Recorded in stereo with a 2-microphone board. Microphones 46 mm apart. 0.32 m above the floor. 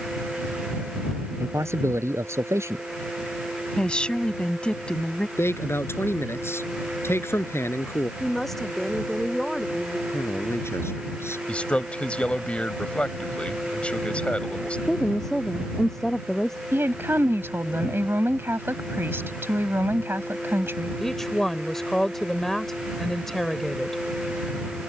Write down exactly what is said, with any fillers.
Impossibility of sulfation. Has surely been dipped in the river. Bake about twenty minutes. Take from pan and cool. He must have been within a yard of me. Colonel Winchester. He stroked his yellow beard reflectively and shook his head a little. Giving the silver instead of the waste. He had come, he told them, a Roman Catholic priest to a Roman Catholic country. Each one was called to the mat and interrogated.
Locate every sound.
1.4 s a man speaking: 80° right
3.8 s a woman speaking: 20° left (ahead or behind)
5.4 s a man speaking: 60° left (ahead or behind)
8.2 s a woman speaking: 5° left (ahead or behind)
10.1 s a man speaking: 65° left (ahead or behind)
11.5 s a man speaking: 25° left (ahead or behind)
14.9 s a woman speaking: 10° left (ahead or behind)
16.7 s a woman speaking: 55° right (ahead or behind)
21.0 s a woman speaking: 10° left (ahead or behind)